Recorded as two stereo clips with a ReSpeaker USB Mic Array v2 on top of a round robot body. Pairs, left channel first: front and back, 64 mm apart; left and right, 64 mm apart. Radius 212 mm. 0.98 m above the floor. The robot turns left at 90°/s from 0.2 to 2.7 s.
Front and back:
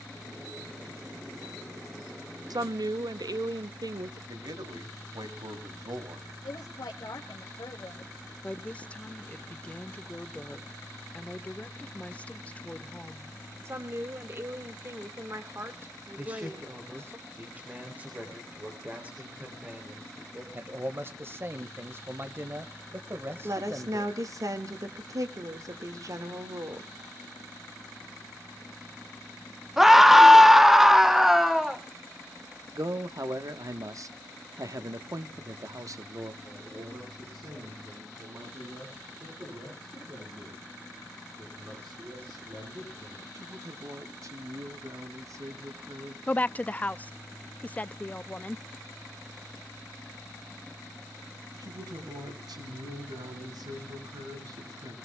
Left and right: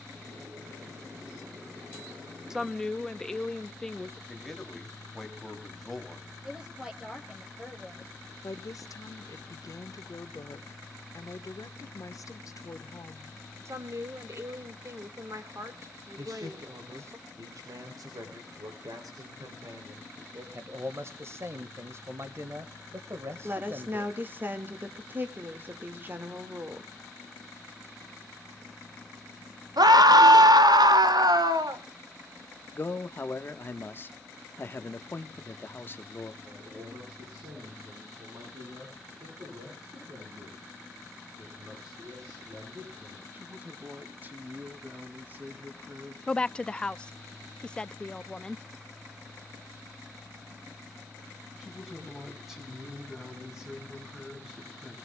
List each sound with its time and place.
2.5 s a woman speaking: 170° right, 0.8 m; by 4.2 s 170° left, 0.8 m
4.3 s a man speaking: straight behind, 3 m
6.4 s a woman speaking: 10° right, 2.5 m
8.4 s a woman speaking: 65° left, 1.4 m
13.7 s a woman speaking: 135° right, 1.8 m
16.2 s a man speaking: 115° right, 3 m
20.5 s a man speaking: 135° right, 1.6 m
23.4 s a woman speaking: 150° right, 2.0 m
29.8 s a scream: 95° right, 1.4 m
32.8 s a man speaking: 145° left, 1.3 m
36.4 s a man speaking: 130° right, 9 m
43.3 s a woman speaking: 150° right, 2.5 m
46.3 s a woman speaking: 30° left, 0.6 m
51.6 s a woman speaking: 175° right, 6.5 m